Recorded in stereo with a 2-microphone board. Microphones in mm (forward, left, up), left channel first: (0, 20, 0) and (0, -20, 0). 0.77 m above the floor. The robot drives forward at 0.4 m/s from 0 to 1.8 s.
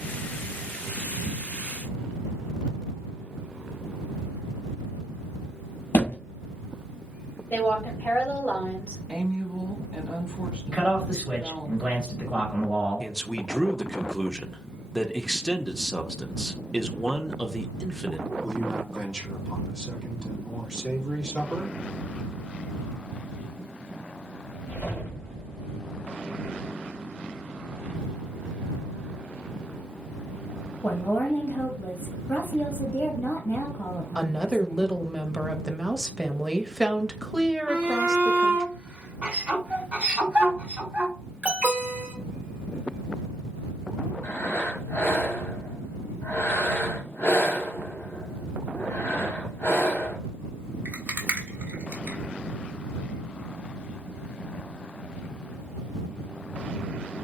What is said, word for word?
They walk in parallel lines. Amiable and unfortunate. Cut off the switch and glanced at the clock on the wall. Hence, we drew the conclusion that extended substance is one of the infinite. Will you not venture upon a second and more savory supper? When Lauren and Hope was Graciosa dared not now call upon. Another little member of the mouse family found clear across the country.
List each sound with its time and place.
5.9 s a thud: 55° left (ahead or behind), 1.4 m
7.5 s a woman speaking: 50° left (ahead or behind), 2.5 m
9.1 s a woman speaking: 20° right (ahead or behind), 1.1 m
10.7 s a man speaking: 25° right (ahead or behind), 2.5 m
13.0 s a man speaking: 10° left (ahead or behind), 0.6 m
18.4 s a man speaking: 10° right (ahead or behind), 1.9 m
24.7 s a whoosh: 35° left (ahead or behind), 2.5 m
30.8 s a woman speaking: 50° left (ahead or behind), 0.8 m
34.1 s a woman speaking: 10° right (ahead or behind), 0.5 m
37.7 s a shout: 40° right (ahead or behind), 1.4 m
41.4 s an alarm: 45° right (ahead or behind), 1.3 m
44.2 s breathing: 65° left (ahead or behind), 2 m
50.9 s a rattle: 55° right (ahead or behind), 1.0 m